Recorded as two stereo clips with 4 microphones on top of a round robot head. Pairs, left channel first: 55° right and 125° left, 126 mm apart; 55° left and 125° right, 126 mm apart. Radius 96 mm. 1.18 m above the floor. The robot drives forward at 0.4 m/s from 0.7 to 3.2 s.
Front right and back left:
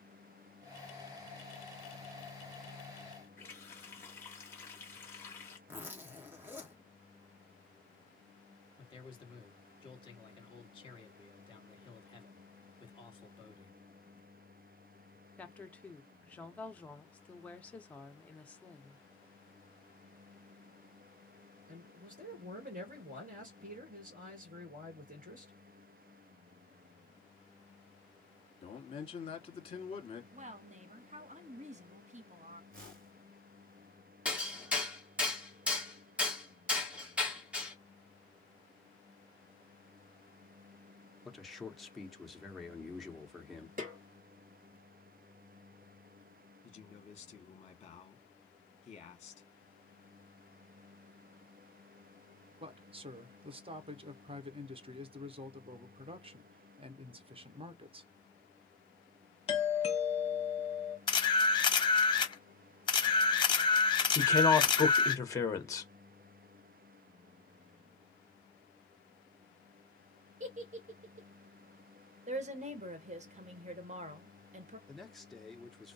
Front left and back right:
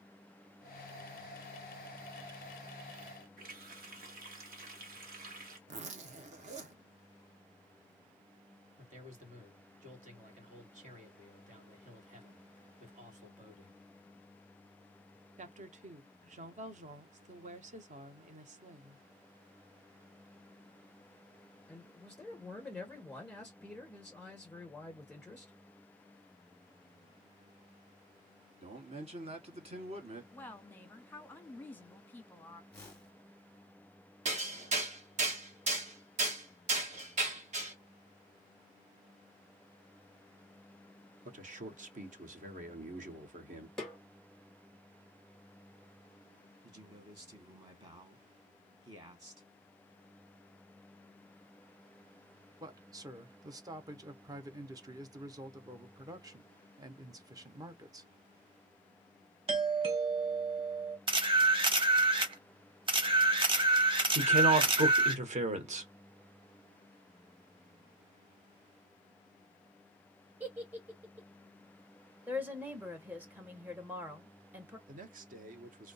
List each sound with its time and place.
3.4 s a running tap: 130° right, 0.9 m
5.7 s a zipper: 160° right, 0.6 m
8.8 s a man speaking: 105° right, 1.3 m
15.4 s a woman speaking: 135° right, 0.6 m
21.7 s a man speaking: 135° left, 1.3 m
28.6 s a man speaking: 95° right, 1.1 m
30.3 s a woman speaking: 130° left, 0.9 m
32.7 s a whoosh: 135° left, 1.3 m
34.2 s hammering: 155° right, 1.1 m
41.2 s a man speaking: 145° right, 0.8 m
43.8 s a snare drum: 140° left, 1.1 m
46.6 s a man speaking: 85° right, 0.8 m
52.6 s a man speaking: 170° left, 0.5 m
59.5 s a doorbell: 90° right, 0.8 m
61.1 s a camera shutter: 95° right, 0.8 m
64.2 s a woman speaking: 115° right, 0.8 m
70.4 s a giggle: 160° left, 0.9 m
72.3 s a woman speaking: 160° left, 0.7 m
74.9 s a man speaking: 145° right, 0.6 m